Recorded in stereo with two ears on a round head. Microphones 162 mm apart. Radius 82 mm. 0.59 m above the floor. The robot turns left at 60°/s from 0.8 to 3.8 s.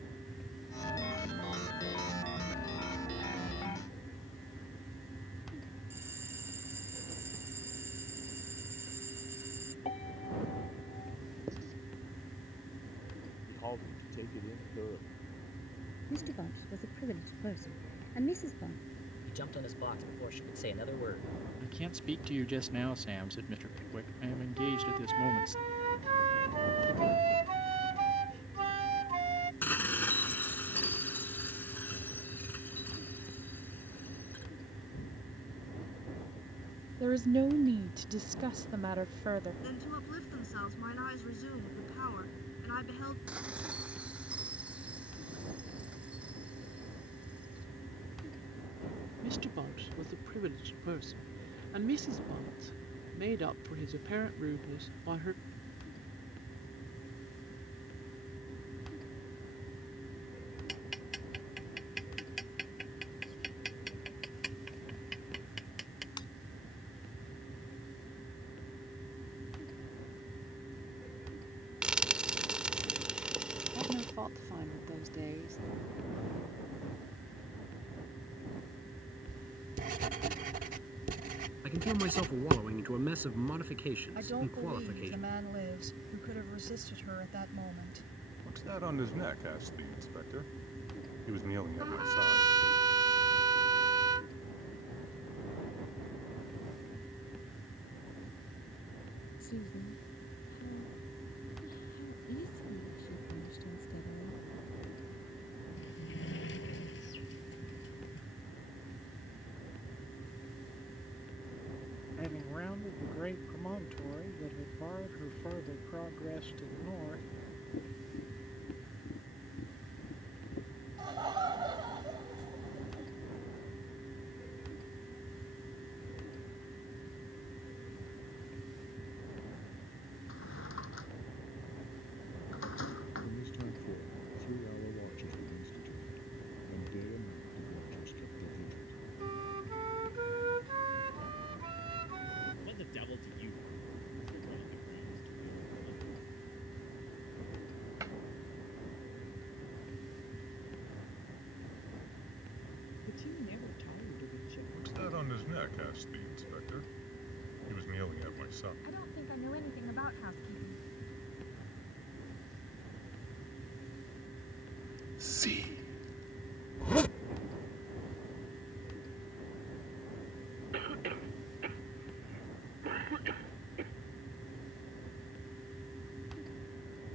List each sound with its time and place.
5.9 s a bell: 15° right (ahead or behind)
9.8 s a piano: 35° left (ahead or behind)
11.5 s writing: 15° right (ahead or behind)
13.5 s a man speaking: 15° left (ahead or behind)
16.1 s a woman speaking: 15° left (ahead or behind)
19.3 s a man speaking: 50° left (ahead or behind)
21.6 s a man speaking: 5° right (ahead or behind)
24.6 s a flute: 35° right (ahead or behind)
29.6 s dishes clattering: 10° left (ahead or behind)
34.9 s an explosion: 85° left
37.0 s a woman speaking: 25° right (ahead or behind)
39.6 s a woman speaking: 80° left
43.3 s dishes clattering: 5° right (ahead or behind)
49.2 s a woman speaking: 60° right (ahead or behind)
60.7 s ticking: centre (ahead or behind)
66.2 s a ringtone: 25° left (ahead or behind)
71.8 s frying: 5° right (ahead or behind)
73.8 s a woman speaking: 15° right (ahead or behind)
79.3 s writing: 45° right (ahead or behind)
81.6 s a man speaking: 10° right (ahead or behind)
84.2 s a woman speaking: 55° right (ahead or behind)
88.5 s a man speaking: 20° right (ahead or behind)
91.8 s a trumpet: 20° right (ahead or behind)
99.4 s a woman speaking: 55° left (ahead or behind)
105.8 s a sliding door: 65° left (ahead or behind)
112.2 s a man speaking: 5° left (ahead or behind)
117.7 s tapping: 60° left (ahead or behind)
121.0 s laughter: 25° right (ahead or behind)
130.3 s a drawer: 75° left (ahead or behind)
133.2 s a man speaking: 60° left (ahead or behind)
139.2 s a flute: 30° right (ahead or behind)
142.6 s a man speaking: 70° left (ahead or behind)
148.0 s a cupboard door: 20° right (ahead or behind)
153.1 s a woman speaking: 80° left
154.7 s a man speaking: 70° right (ahead or behind)
158.8 s a woman speaking: 80° left
164.8 s whispering: 15° right (ahead or behind)
166.8 s a zipper: 10° left (ahead or behind)
170.7 s a cough: 55° right (ahead or behind)